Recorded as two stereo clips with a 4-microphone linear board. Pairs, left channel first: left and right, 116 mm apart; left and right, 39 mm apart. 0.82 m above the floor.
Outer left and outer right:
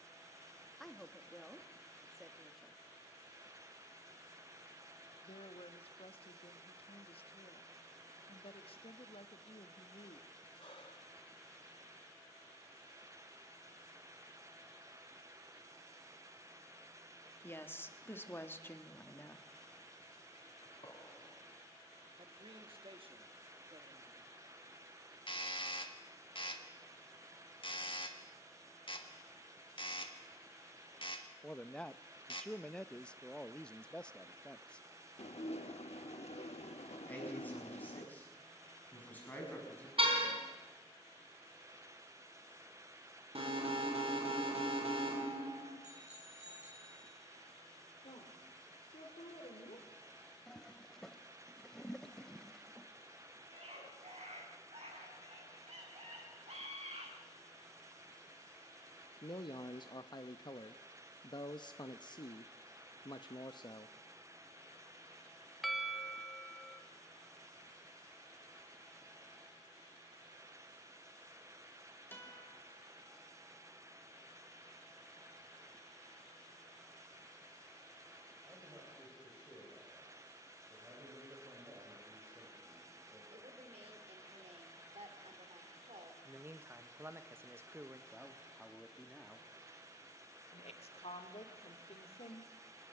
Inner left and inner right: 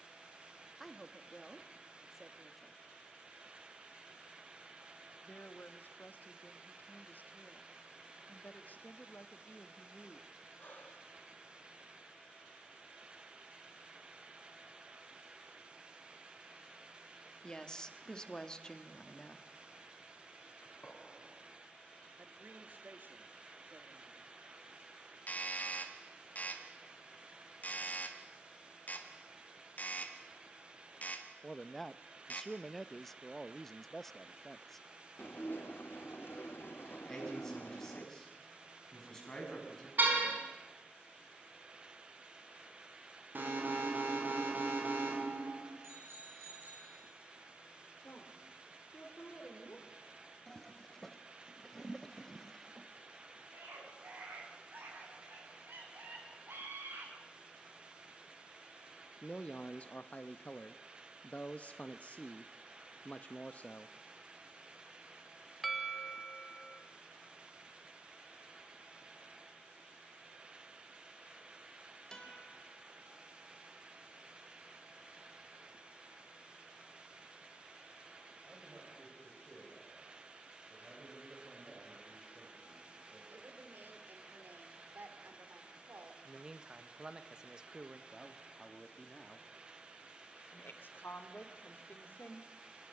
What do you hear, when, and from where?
0.8 s a woman speaking: 5° left (ahead or behind), 1.3 m
5.2 s a woman speaking: 55° left (ahead or behind), 0.9 m
10.6 s breathing: 50° left (ahead or behind), 3 m
17.4 s a woman speaking: 20° left (ahead or behind), 1.4 m
20.6 s a gunshot: 45° left (ahead or behind), 4 m
22.2 s a man speaking: 50° right (ahead or behind), 1.4 m
25.3 s a doorbell: 50° left (ahead or behind), 1.7 m
31.4 s a man speaking: 10° left (ahead or behind), 0.5 m
35.2 s dishes clattering: 65° left (ahead or behind), 1.0 m
37.1 s a man speaking: 15° left (ahead or behind), 7 m
40.0 s a car horn: 55° right (ahead or behind), 4.5 m
43.4 s an alarm: 55° right (ahead or behind), 4 m
45.8 s a bicycle bell: 85° right, 5 m
48.0 s a woman speaking: 80° left, 3 m
50.5 s a toilet flushing: 5° left (ahead or behind), 0.8 m
53.5 s a scream: 70° right (ahead or behind), 9 m
59.2 s a man speaking: 40° left (ahead or behind), 0.7 m
65.6 s a bell: centre (ahead or behind), 1.1 m
72.1 s a guitar: 15° left (ahead or behind), 3 m
78.4 s a man speaking: 25° right (ahead or behind), 5 m
83.3 s a woman speaking: 65° right (ahead or behind), 2.5 m
86.2 s a man speaking: 20° right (ahead or behind), 1.0 m
88.1 s a man speaking: 5° right (ahead or behind), 1.2 m
90.5 s a woman speaking: 60° left (ahead or behind), 2.0 m